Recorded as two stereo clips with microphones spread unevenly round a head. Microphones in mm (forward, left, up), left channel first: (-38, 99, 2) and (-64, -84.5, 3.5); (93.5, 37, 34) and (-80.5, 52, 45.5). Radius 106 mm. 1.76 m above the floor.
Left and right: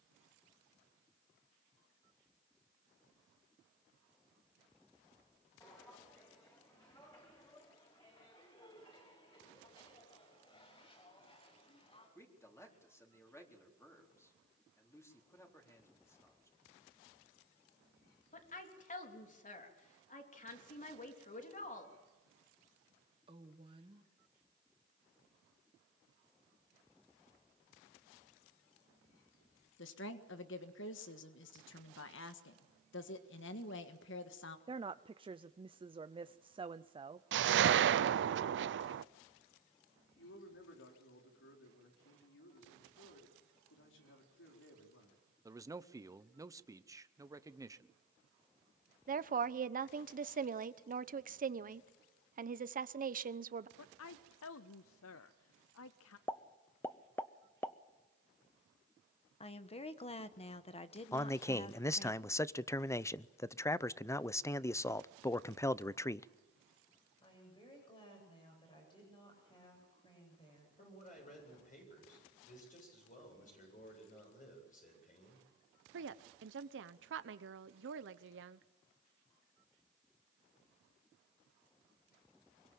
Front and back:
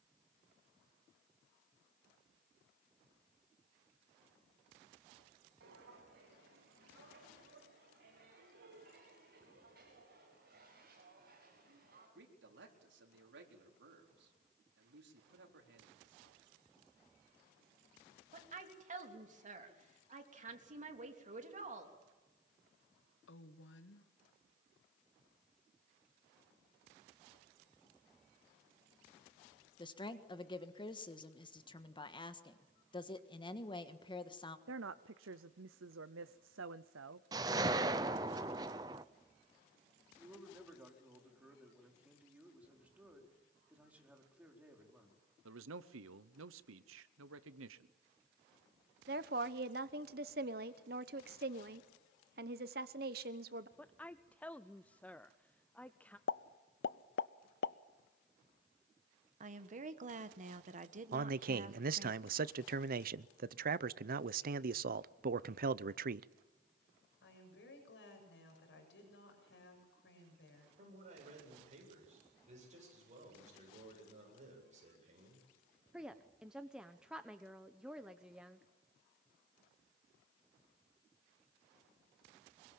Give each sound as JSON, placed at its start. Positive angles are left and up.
{"t": 5.6, "sound": "footsteps", "azimuth_deg": 155, "distance_m": 5.5}
{"t": 12.2, "sound": "a man speaking", "azimuth_deg": 155, "distance_m": 4.5}
{"t": 18.3, "sound": "a woman speaking", "azimuth_deg": 130, "distance_m": 3.5}
{"t": 23.3, "sound": "a woman speaking", "azimuth_deg": -30, "distance_m": 1.3}
{"t": 29.8, "sound": "a woman speaking", "azimuth_deg": 60, "distance_m": 1.4}
{"t": 34.7, "sound": "a woman speaking", "azimuth_deg": -160, "distance_m": 0.7}
{"t": 37.3, "sound": "a whoosh", "azimuth_deg": -115, "distance_m": 0.6}
{"t": 40.2, "sound": "a man speaking", "azimuth_deg": 95, "distance_m": 5.0}
{"t": 45.5, "sound": "a man speaking", "azimuth_deg": -170, "distance_m": 1.0}
{"t": 49.1, "sound": "a woman speaking", "azimuth_deg": -140, "distance_m": 1.0}
{"t": 53.8, "sound": "a woman speaking", "azimuth_deg": 80, "distance_m": 0.7}
{"t": 56.3, "sound": "a pop", "azimuth_deg": 5, "distance_m": 0.5}
{"t": 59.4, "sound": "a woman speaking", "azimuth_deg": 135, "distance_m": 1.1}
{"t": 61.1, "sound": "a man speaking", "azimuth_deg": 155, "distance_m": 0.6}
{"t": 67.2, "sound": "a woman speaking", "azimuth_deg": 10, "distance_m": 7.5}
{"t": 70.8, "sound": "a man speaking", "azimuth_deg": 130, "distance_m": 8.0}
{"t": 75.9, "sound": "a woman speaking", "azimuth_deg": -100, "distance_m": 0.8}